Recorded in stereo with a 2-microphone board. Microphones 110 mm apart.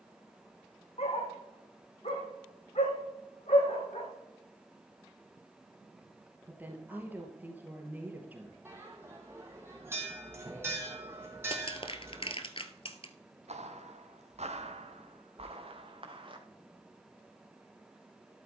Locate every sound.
1.0 s a dog barking: 75° left (ahead or behind), 3 m
6.5 s a woman speaking: 15° right (ahead or behind), 2.5 m
8.7 s a bell: 20° right (ahead or behind), 2.5 m
11.5 s crushing: 55° left (ahead or behind), 1.1 m
13.5 s footsteps: 80° right, 1.6 m; by 16.4 s 50° right (ahead or behind), 2.5 m
15.4 s a whoosh: 10° right (ahead or behind), 2.5 m